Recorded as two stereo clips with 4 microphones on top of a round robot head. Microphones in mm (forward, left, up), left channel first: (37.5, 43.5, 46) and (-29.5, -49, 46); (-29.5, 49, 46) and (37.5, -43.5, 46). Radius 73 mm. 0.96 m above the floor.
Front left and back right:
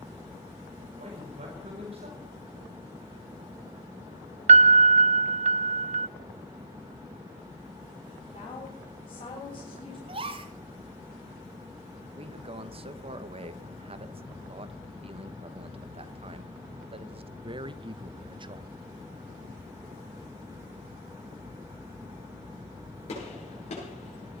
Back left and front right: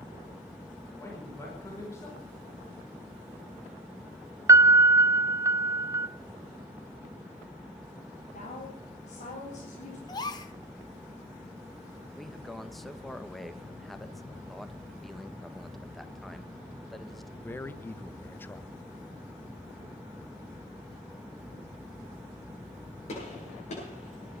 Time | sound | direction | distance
1.0 | a man speaking | 165° right | 4.5 m
4.5 | a piano | 120° right | 0.6 m
8.3 | a woman speaking | 100° left | 4 m
10.1 | a gasp | 175° right | 1.6 m
12.2 | a man speaking | 145° right | 1.4 m
17.4 | a man speaking | 165° right | 0.9 m
23.1 | a gunshot | 90° left | 10 m